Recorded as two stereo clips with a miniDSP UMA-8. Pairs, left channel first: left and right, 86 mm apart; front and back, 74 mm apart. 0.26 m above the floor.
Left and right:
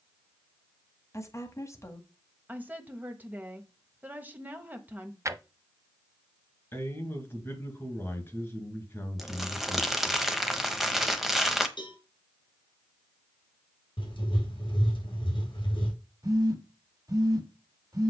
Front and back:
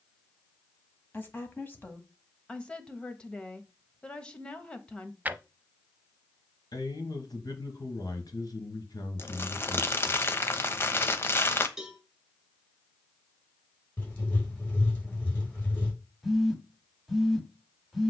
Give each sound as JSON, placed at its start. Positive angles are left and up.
{"t": 1.1, "sound": "a woman speaking", "azimuth_deg": 50, "distance_m": 1.8}
{"t": 2.5, "sound": "a woman speaking", "azimuth_deg": -55, "distance_m": 1.2}
{"t": 5.2, "sound": "a drawer", "azimuth_deg": -125, "distance_m": 0.5}
{"t": 6.7, "sound": "a man speaking", "azimuth_deg": 25, "distance_m": 3.0}
{"t": 9.2, "sound": "crumpling", "azimuth_deg": -5, "distance_m": 1.0}
{"t": 11.8, "sound": "a cowbell", "azimuth_deg": 95, "distance_m": 2.5}
{"t": 14.0, "sound": "writing", "azimuth_deg": 65, "distance_m": 4.5}
{"t": 16.2, "sound": "a phone buzzing", "azimuth_deg": -90, "distance_m": 1.8}